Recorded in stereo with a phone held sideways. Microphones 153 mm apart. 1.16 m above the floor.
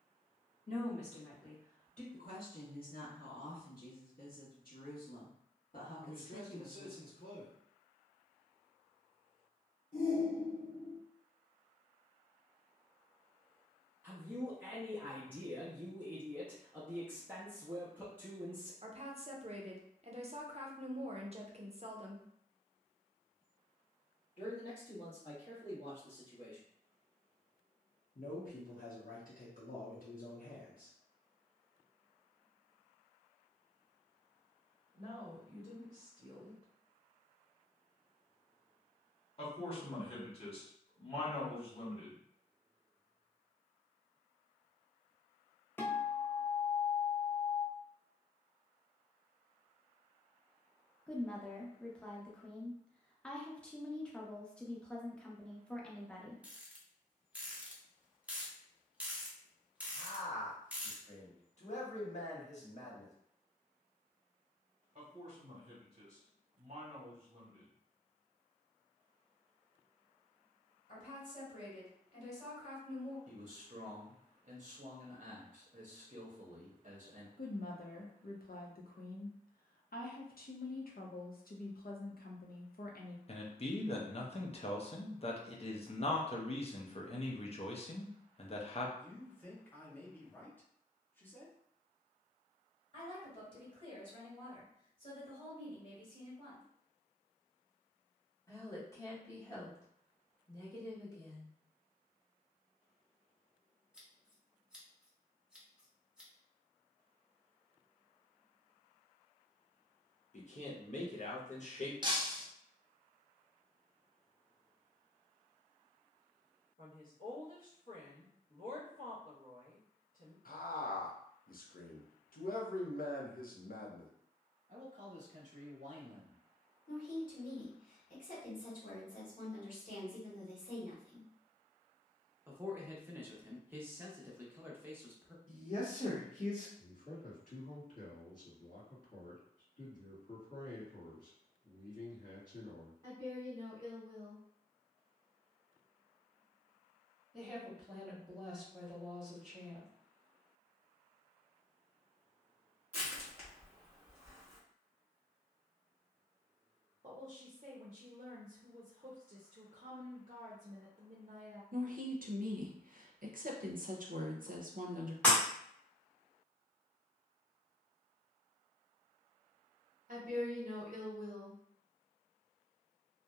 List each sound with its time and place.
0.7 s a woman speaking: 55° left (ahead or behind), 1.6 m; by 2.0 s 5° left (ahead or behind), 1.5 m
2.1 s a woman speaking: 70° left (ahead or behind), 1.3 m
6.0 s a man speaking: 60° left (ahead or behind), 1.4 m
9.9 s a shout: 60° left (ahead or behind), 1.1 m
14.0 s a man speaking: 15° right (ahead or behind), 0.5 m
18.8 s a woman speaking: 45° right (ahead or behind), 0.5 m
24.4 s a man speaking: 45° left (ahead or behind), 1.1 m
28.1 s a man speaking: 60° left (ahead or behind), 0.7 m
34.9 s a woman speaking: 50° left (ahead or behind), 1.5 m
39.4 s a man speaking: 40° left (ahead or behind), 1.1 m
45.8 s a guitar: 15° left (ahead or behind), 0.6 m
51.1 s a woman speaking: 5° left (ahead or behind), 0.6 m
56.4 s a rattle: 10° right (ahead or behind), 0.5 m
60.0 s a man speaking: 50° left (ahead or behind), 1.0 m
65.0 s a man speaking: 45° right (ahead or behind), 1.1 m
70.9 s a woman speaking: 45° left (ahead or behind), 1.7 m
73.3 s a man speaking: 50° right (ahead or behind), 0.7 m
77.4 s a woman speaking: 75° left (ahead or behind), 0.6 m
83.3 s a man speaking: 40° left (ahead or behind), 0.5 m
89.0 s a man speaking: 10° left (ahead or behind), 0.7 m
92.9 s a woman speaking: 40° left (ahead or behind), 1.5 m
98.5 s a woman speaking: 20° left (ahead or behind), 1.0 m
103.9 s scissors: 5° right (ahead or behind), 0.7 m
110.3 s a man speaking: 50° left (ahead or behind), 0.7 m
112.0 s breaking glass: 30° right (ahead or behind), 0.6 m
116.8 s a woman speaking: 65° left (ahead or behind), 1.2 m
120.5 s a man speaking: 70° left (ahead or behind), 0.6 m
124.7 s a man speaking: 50° right (ahead or behind), 1.0 m
126.9 s a woman speaking: 60° left (ahead or behind), 1.2 m
132.5 s a man speaking: 15° right (ahead or behind), 0.7 m
135.5 s a man speaking: 50° left (ahead or behind), 0.8 m
136.8 s a man speaking: 55° left (ahead or behind), 1.6 m
143.0 s a woman speaking: 20° left (ahead or behind), 1.3 m
147.3 s a woman speaking: 5° right (ahead or behind), 1.2 m
152.9 s crushing: 10° right (ahead or behind), 1.2 m
157.0 s a woman speaking: 45° right (ahead or behind), 0.5 m
161.7 s a woman speaking: 65° right (ahead or behind), 0.5 m
165.2 s breaking glass: 10° left (ahead or behind), 1.2 m
170.1 s a woman speaking: 60° right (ahead or behind), 0.9 m